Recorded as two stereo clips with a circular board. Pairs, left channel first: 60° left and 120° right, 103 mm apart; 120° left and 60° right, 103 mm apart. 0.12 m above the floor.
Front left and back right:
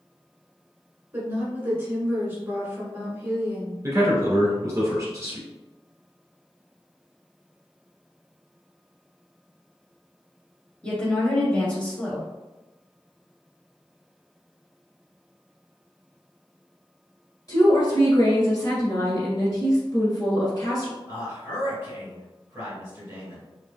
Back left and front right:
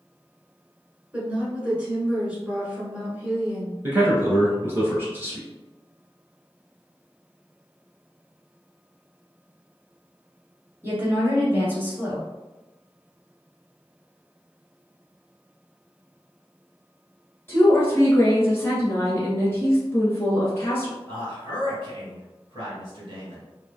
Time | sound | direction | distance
1.1 | a woman speaking | 115° right | 1.1 m
3.8 | a man speaking | 110° right | 1.4 m
10.8 | a woman speaking | 10° right | 1.5 m
17.5 | a woman speaking | 70° left | 1.4 m
21.1 | a man speaking | 65° right | 1.6 m